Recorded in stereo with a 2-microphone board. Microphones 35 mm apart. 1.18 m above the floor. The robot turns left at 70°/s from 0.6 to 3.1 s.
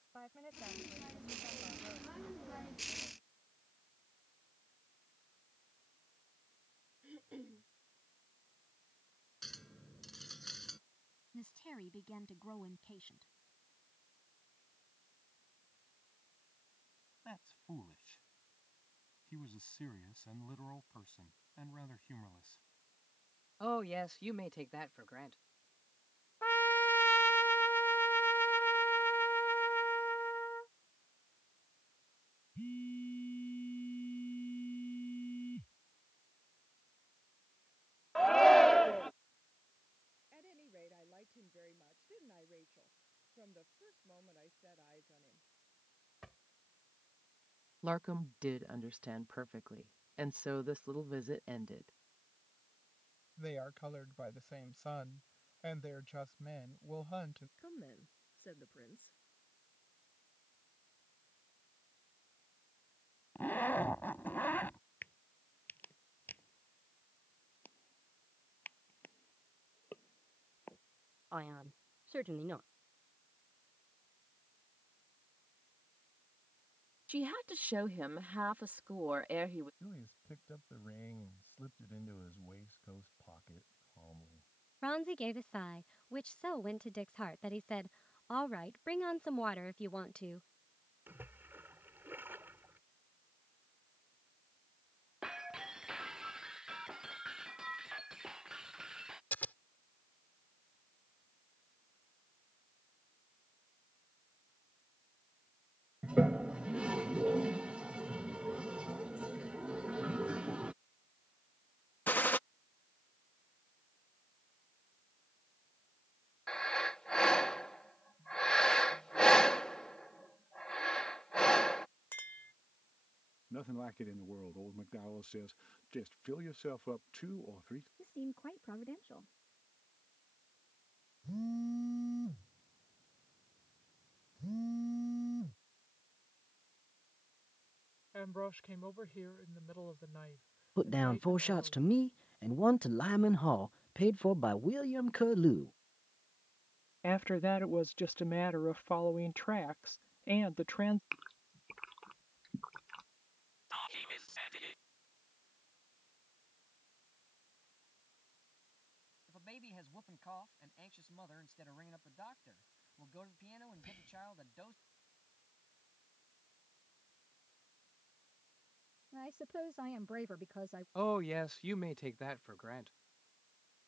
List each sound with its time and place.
0.1 s a woman speaking: 5° right; by 2.9 s 165° right
7.0 s throat clearing: 35° right (ahead or behind)
9.4 s a clink: 10° left (ahead or behind)
11.3 s a woman speaking: 35° left (ahead or behind)
17.2 s a man speaking: 35° left (ahead or behind)
23.6 s a man speaking: 10° left (ahead or behind)
26.4 s a trumpet: 75° left (ahead or behind)
32.5 s a phone buzzing: 65° left (ahead or behind)
38.1 s a shout: 15° left (ahead or behind)
40.3 s a woman speaking: 30° right (ahead or behind)
46.2 s a drawer: 5° left (ahead or behind)
47.8 s a woman speaking: 40° right (ahead or behind)
53.4 s a woman speaking: 5° left (ahead or behind)
57.6 s a woman speaking: 60° left (ahead or behind)
63.4 s a zipper: 60° left (ahead or behind)
65.0 s a crack: 65° left (ahead or behind)
71.3 s a man speaking: 55° right (ahead or behind)
77.1 s a woman speaking: 55° right (ahead or behind)
79.8 s a man speaking: 75° left (ahead or behind)
84.8 s a woman speaking: 35° left (ahead or behind)
91.1 s a splash: 90° right
95.2 s breaking glass: 15° right (ahead or behind)
99.3 s scissors: 60° left (ahead or behind)
106.0 s a toilet flushing: 35° right (ahead or behind)
112.1 s a gunshot: 65° left (ahead or behind)
116.5 s breathing: 25° left (ahead or behind)
122.1 s a clink: 65° left (ahead or behind)
123.5 s a man speaking: 30° left (ahead or behind)
128.0 s a woman speaking: 70° left (ahead or behind)
131.2 s a phone buzzing: centre (ahead or behind)
138.1 s a woman speaking: 45° left (ahead or behind)
140.8 s a man speaking: 35° left (ahead or behind)
147.0 s a woman speaking: 75° left (ahead or behind)
151.1 s a gasp: centre (ahead or behind)
153.7 s whispering: 15° left (ahead or behind)
159.3 s a man speaking: 30° left (ahead or behind)
163.8 s whispering: 35° left (ahead or behind)
169.1 s a woman speaking: 35° right (ahead or behind)
170.9 s a man speaking: 15° left (ahead or behind)